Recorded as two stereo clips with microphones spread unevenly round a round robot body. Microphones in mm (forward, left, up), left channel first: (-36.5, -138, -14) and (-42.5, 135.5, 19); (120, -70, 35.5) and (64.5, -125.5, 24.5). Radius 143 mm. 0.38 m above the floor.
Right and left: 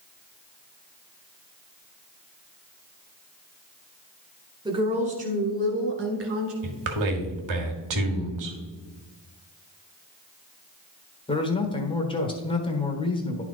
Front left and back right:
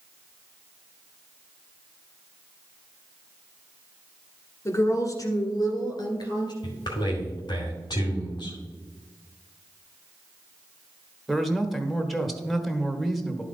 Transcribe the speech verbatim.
The girls drew little unconscious. It played bad tunes. There is nothing more just, nothing more reasonable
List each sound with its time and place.
4.7 s a woman speaking: 20° left, 1.5 m; by 6.5 s 55° left, 2 m
6.6 s a man speaking: 100° left, 2 m
11.3 s a man speaking: 60° right, 1.3 m